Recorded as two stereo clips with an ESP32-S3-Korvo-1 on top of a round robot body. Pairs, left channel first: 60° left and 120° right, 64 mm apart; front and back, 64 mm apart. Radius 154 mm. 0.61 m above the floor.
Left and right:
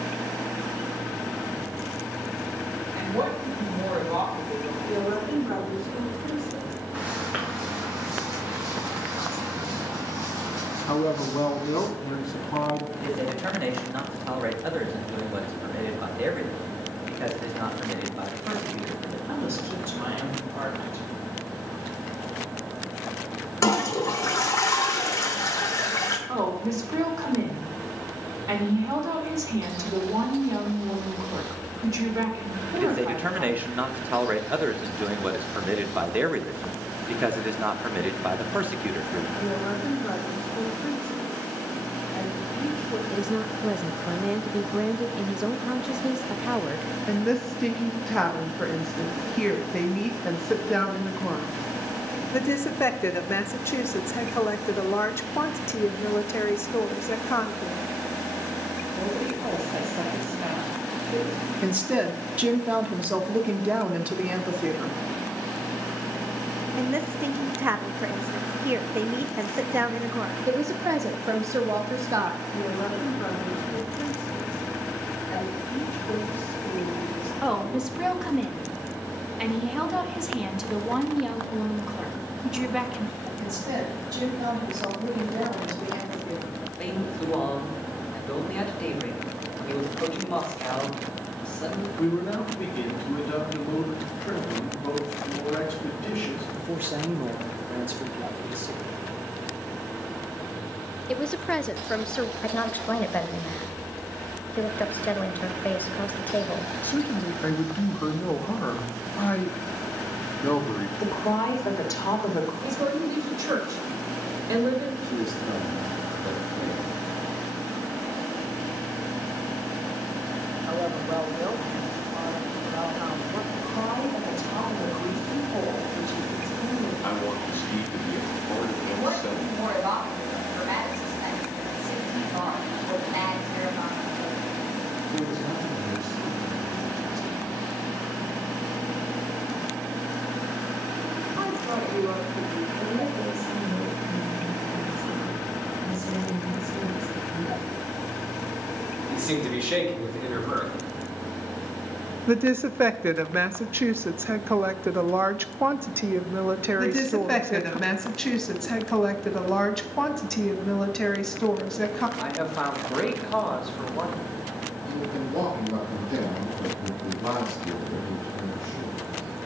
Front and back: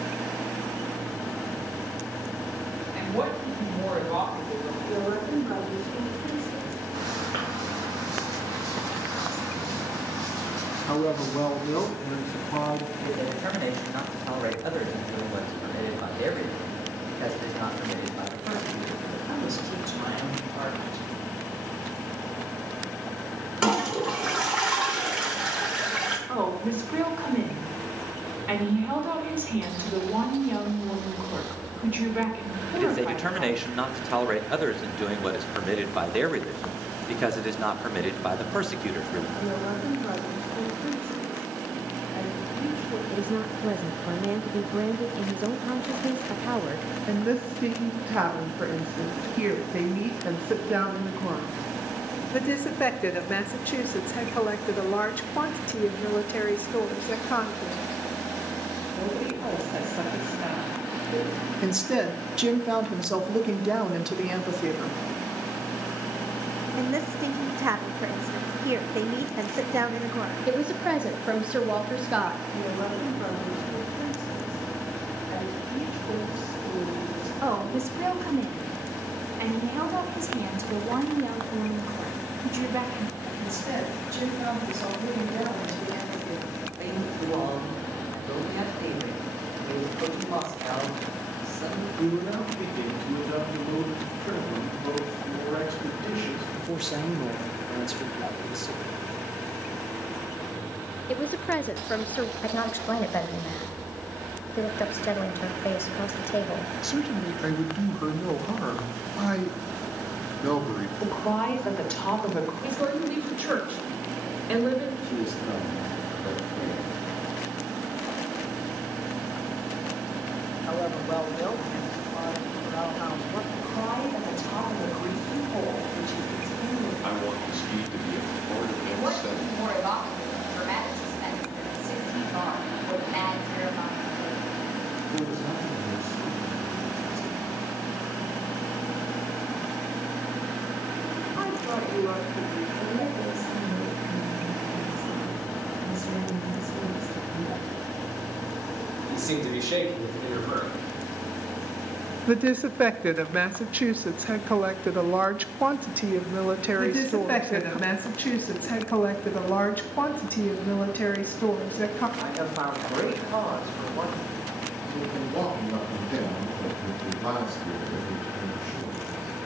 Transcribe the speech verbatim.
And what would be more evocative of the Eleven Brothers inclusive? However well built, when supplied, is a determination not to tolerate others in doing what is permitted by everyone, because it is not permitted by the persecutor. I must keep to my own department. Oh, Miss Friel, come in. And he held out his hand to the one young woman clerk, who drew back in horrified. It is a determination not to tolerate others in doing what is permitted by their religion, because it is not permitted by the persecutor's religion. The Eleven Brothers were preaching, and it is not pleasant for a man to be branded in his own consciousness a coward. In this stinking tavern, for instance, here they meet and sit down in the corner. The disaffected of Massachusetts had collected a large quantity of military stores at Concord. Nobody else has suffered smash. Instead, Jim found himself looking down into the amphitheater. In this stinking tavern, for instance, here they meet and sit down in a corner. It was a present from Sir Walter Scott. The Eleven Brothers were princes, and each was spoons. Oh, Miss Friel, come in. And he held out his hand to the one young woman clerk, who drew back in. Instead, Jim found himself looking down into the amphitheater. Fame flew on, and only at daybreak, when he was approaching Moscow, suddenly... We were now to begin to adopt a mode of traveling both more expeditious. Before saying more, Ransford got to the city. It was a present from Sir... I cannot explain it better than that. He looked up steadily into her face across the table. Certainly I would do her no harm. I... Melbury. The cries at the top of a... He's going to leave the church and live in... She is coming. However well built, about how what the cry at the top of a greasy hole, which is continuing. I want the street to be a part of the what setting. What is more evocative of dramatic suspense than a sixty bar or mad marathon? There was nothing more soothing. I thought you were pretty good. There's some more Mister Anderson lips to come up. He seemed to be shaking with inner mirth. The disaffected of Massachusetts had collected a large quantity of military stores. The disaffected of Massachusetts had collected a large quantity of military stores at Co- I have found great cause for wonder. He had been walking up and down, but with the last word he came short.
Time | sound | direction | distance
3.0 | a woman speaking | 120° right | 4 m
4.8 | a woman speaking | 135° right | 4 m
6.9 | footsteps | 170° left | 1.8 m
10.9 | a man speaking | 45° left | 1.4 m
13.0 | a man speaking | 165° right | 1.9 m
19.3 | a woman speaking | 165° right | 2.5 m
23.6 | a toilet flushing | 100° left | 0.7 m
26.3 | a woman speaking | 125° right | 2 m
32.7 | a man speaking | 105° right | 0.9 m
39.4 | a woman speaking | 130° left | 1.6 m
43.1 | a woman speaking | 175° left | 0.6 m
47.1 | a woman speaking | 140° left | 1.0 m
52.3 | a woman speaking | 45° left | 0.8 m
59.0 | a woman speaking | 140° right | 1.3 m
61.6 | a woman speaking | 115° right | 0.9 m
66.8 | a woman speaking | 160° right | 0.6 m
70.5 | a woman speaking | 110° right | 0.7 m
72.5 | a woman speaking | 120° left | 2 m
77.4 | a woman speaking | 165° left | 1.4 m
83.4 | a woman speaking | 140° right | 3.5 m
86.8 | a man speaking | 135° left | 2.5 m
92.0 | a man speaking | 120° left | 2.5 m
96.5 | a man speaking | 100° right | 0.8 m
101.1 | a woman speaking | 5° left | 0.5 m
102.4 | a woman speaking | 15° left | 0.9 m
106.8 | a man speaking | 100° left | 1.0 m
111.0 | a woman speaking | 70° left | 1.4 m
112.6 | a woman speaking | 115° right | 2 m
115.0 | a man speaking | 120° right | 4.5 m
120.7 | a man speaking | 85° right | 1.1 m
123.5 | a woman speaking | 150° right | 4.5 m
127.0 | a man speaking | 115° left | 2 m
128.8 | a woman speaking | 135° right | 4 m
135.1 | a man speaking | 140° right | 1.5 m
141.3 | a woman speaking | 120° right | 1.4 m
142.8 | a woman speaking | 155° right | 3.5 m
149.1 | a man speaking | 170° left | 3 m
152.3 | a woman speaking | 135° right | 0.6 m
156.8 | a woman speaking | 15° right | 1.2 m
162.2 | a man speaking | 145° left | 1.6 m
164.8 | a man speaking | 110° right | 5 m